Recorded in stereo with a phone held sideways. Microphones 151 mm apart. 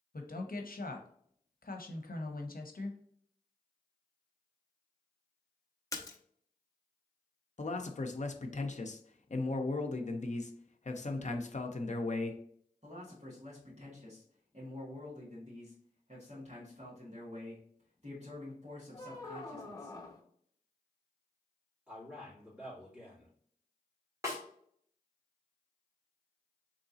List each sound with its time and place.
0.1 s a woman speaking: 70° left (ahead or behind), 0.7 m
5.9 s a splash: 20° left (ahead or behind), 0.6 m
7.6 s a man speaking: 50° left (ahead or behind), 0.5 m
12.8 s a man speaking: 45° right (ahead or behind), 1.5 m
18.9 s a squeak: 25° left (ahead or behind), 0.8 m
21.9 s a man speaking: 10° right (ahead or behind), 2.5 m
24.2 s a snare drum: 20° right (ahead or behind), 1.6 m